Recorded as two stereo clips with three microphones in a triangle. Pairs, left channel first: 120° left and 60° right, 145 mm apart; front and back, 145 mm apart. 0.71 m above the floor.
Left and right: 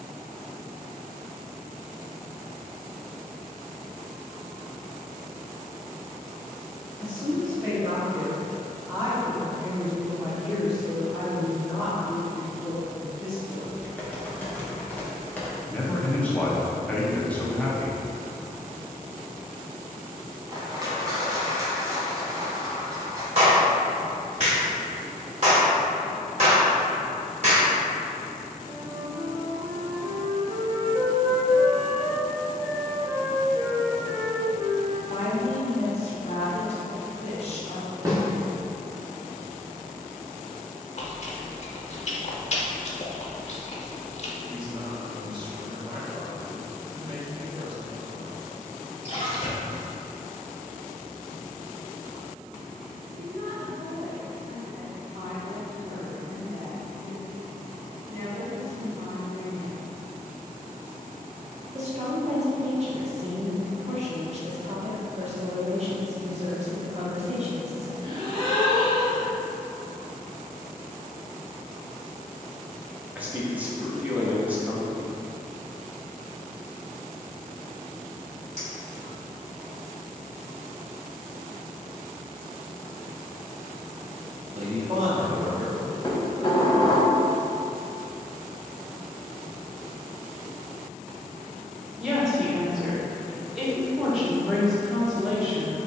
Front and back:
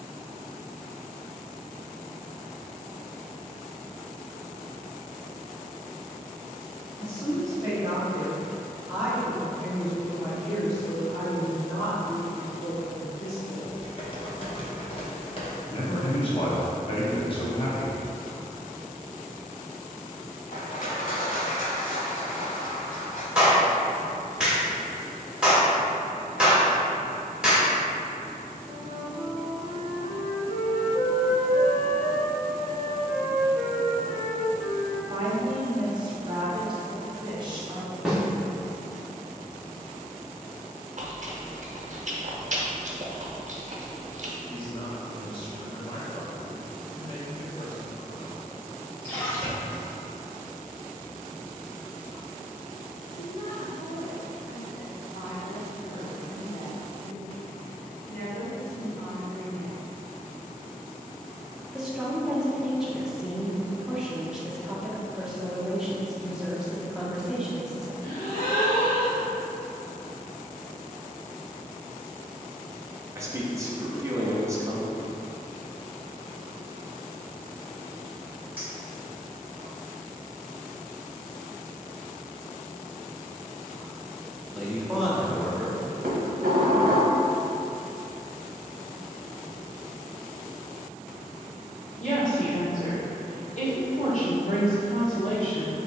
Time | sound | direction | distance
7.0 | a woman speaking | 115° right | 2.0 m
13.7 | typing on a keyboard | 45° left | 0.8 m
15.7 | a man speaking | 40° left | 0.8 m
20.5 | crushing | straight ahead | 1.0 m
23.4 | a clap | 95° right | 2.0 m
28.7 | a flute | 10° left | 1.1 m
35.1 | a woman speaking | 135° left | 0.8 m
38.0 | a snare drum | 95° right | 1.1 m
41.0 | chewing | 155° left | 0.6 m
44.5 | a man speaking | 25° right | 1.1 m
49.0 | a splash | 75° left | 1.3 m
53.1 | a woman speaking | 30° right | 1.9 m
55.1 | a woman speaking | 15° right | 1.1 m
61.7 | a woman speaking | 95° right | 1.2 m
68.0 | a gasp | 5° right | 1.4 m
73.2 | a man speaking | 130° right | 0.8 m
78.6 | a clink | 100° right | 1.7 m
84.5 | a man speaking | 90° right | 1.0 m
86.0 | dishes clattering | 175° left | 0.8 m
92.0 | a woman speaking | 25° left | 1.4 m